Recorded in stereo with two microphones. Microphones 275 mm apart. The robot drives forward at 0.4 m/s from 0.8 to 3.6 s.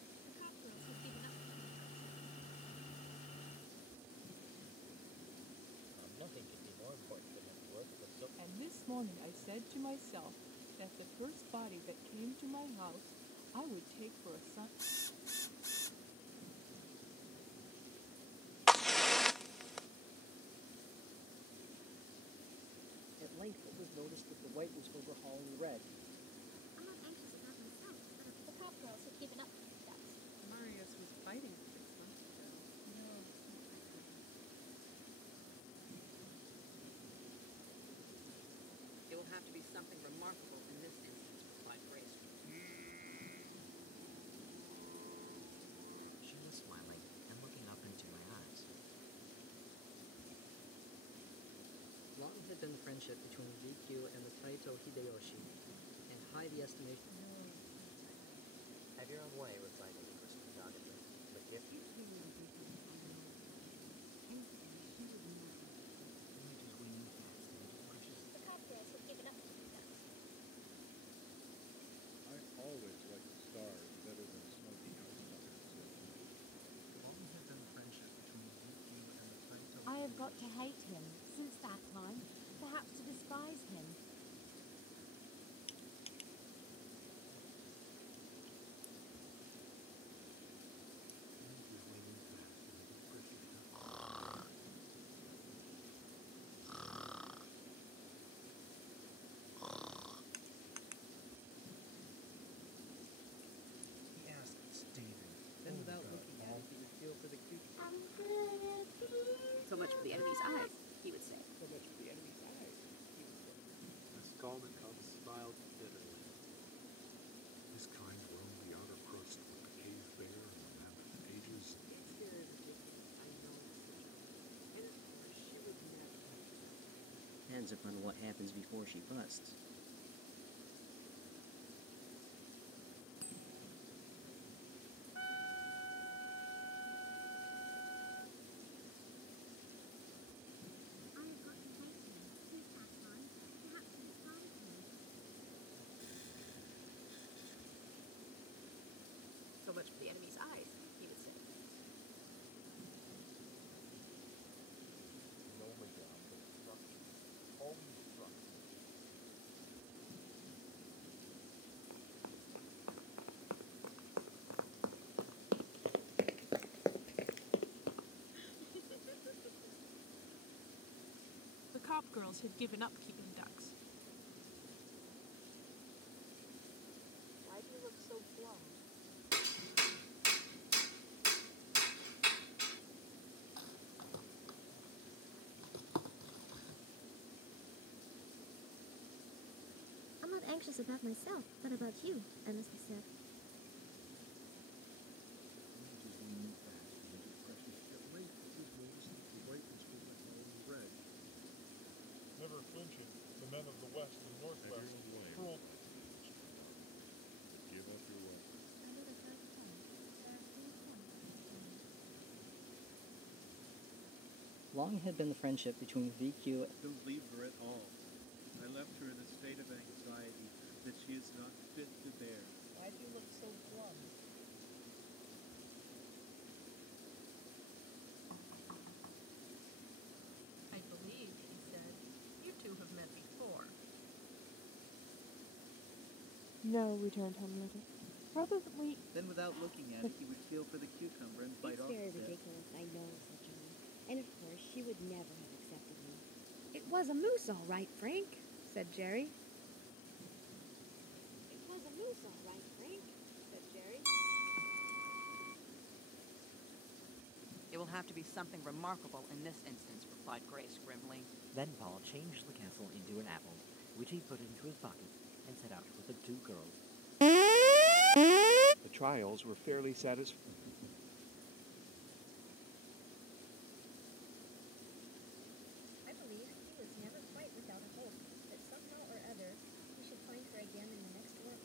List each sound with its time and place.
0.3 s a woman speaking: 30° left (ahead or behind)
6.0 s a man speaking: 25° right (ahead or behind)
8.4 s a woman speaking: 20° right (ahead or behind)
14.8 s a drill: 10° left (ahead or behind)
18.7 s a crack: centre (ahead or behind)
23.2 s a man speaking: 25° right (ahead or behind)
26.8 s a woman speaking: 55° right (ahead or behind)
28.5 s a woman speaking: 20° right (ahead or behind)
30.4 s a woman speaking: 40° left (ahead or behind)
32.9 s a woman speaking: 40° left (ahead or behind)
39.1 s a woman speaking: 40° right (ahead or behind)
42.4 s singing: 30° right (ahead or behind)
46.2 s a man speaking: 75° left (ahead or behind)
52.2 s a man speaking: 55° left (ahead or behind)
57.1 s a woman speaking: 40° left (ahead or behind)
59.0 s a man speaking: 15° right (ahead or behind)
61.7 s a woman speaking: 70° right (ahead or behind)
66.4 s a man speaking: 55° left (ahead or behind)
68.3 s a woman speaking: 25° left (ahead or behind)
72.2 s a man speaking: centre (ahead or behind)
77.0 s a man speaking: 70° right (ahead or behind)
79.9 s a woman speaking: 15° left (ahead or behind)
85.7 s crushing: 20° left (ahead or behind)
91.4 s a man speaking: 65° right (ahead or behind)
93.7 s snoring: 5° left (ahead or behind)
100.3 s crushing: 80° right
104.2 s a man speaking: 40° right (ahead or behind)
105.6 s a man speaking: 35° left (ahead or behind)
107.8 s singing: 60° left (ahead or behind)
109.7 s a woman speaking: 60° right (ahead or behind)
111.6 s a woman speaking: 30° left (ahead or behind)
114.1 s a man speaking: 10° right (ahead or behind)
117.7 s a man speaking: 75° left (ahead or behind)
121.9 s a woman speaking: 65° left (ahead or behind)
127.5 s a man speaking: 45° right (ahead or behind)
133.2 s a bell: 70° left (ahead or behind)
135.2 s a trumpet: 50° left (ahead or behind)
141.2 s a woman speaking: 65° right (ahead or behind)
146.0 s a gunshot: 45° left (ahead or behind)
149.6 s a woman speaking: 75° right (ahead or behind)
155.5 s a man speaking: 20° left (ahead or behind)
161.9 s running footsteps: 80° right; by 168.1 s 65° left (ahead or behind)
168.3 s laughter: 50° left (ahead or behind)
171.7 s a woman speaking: 75° left (ahead or behind)
177.4 s a woman speaking: 15° right (ahead or behind)
179.3 s hammering: 85° right
183.6 s a rattle: 85° right
190.2 s a woman speaking: 50° right (ahead or behind)
195.7 s a man speaking: 45° right (ahead or behind)
197.9 s a man speaking: 65° right (ahead or behind)
202.4 s a man speaking: 20° left (ahead or behind)
204.6 s a man speaking: 60° left (ahead or behind)
208.8 s a woman speaking: 50° right (ahead or behind)
214.7 s a man speaking: 25° right (ahead or behind)
216.8 s a man speaking: 45° right (ahead or behind)
222.7 s a woman speaking: 25° right (ahead or behind)
228.3 s knocking: 60° right (ahead or behind)
230.7 s a woman speaking: 60° right (ahead or behind)
236.6 s a woman speaking: 20° left (ahead or behind)
239.1 s a man speaking: 65° right (ahead or behind)
241.6 s a woman speaking: 30° left (ahead or behind)
246.7 s a woman speaking: 35° right (ahead or behind)
251.5 s a woman speaking: 25° right (ahead or behind)
254.1 s a bell: 10° right (ahead or behind)
257.7 s a woman speaking: centre (ahead or behind)
261.5 s a man speaking: 10° right (ahead or behind)
267.2 s an alarm: 30° right (ahead or behind)
268.8 s a man speaking: 25° right (ahead or behind)
270.5 s knocking: 75° right (ahead or behind)
276.1 s a woman speaking: 35° right (ahead or behind)